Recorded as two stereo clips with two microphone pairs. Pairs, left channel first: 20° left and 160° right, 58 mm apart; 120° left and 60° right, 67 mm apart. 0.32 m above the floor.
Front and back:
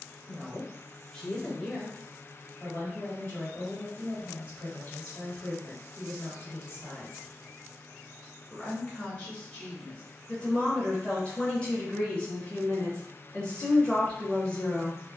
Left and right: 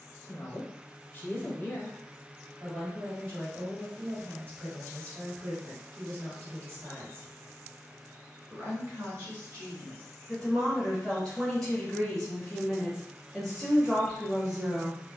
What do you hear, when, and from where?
0.3 s a woman speaking: 85° left, 1.0 m
2.6 s a woman speaking: 20° right, 1.7 m
8.5 s a woman speaking: 40° right, 1.8 m
10.3 s a woman speaking: 45° left, 1.4 m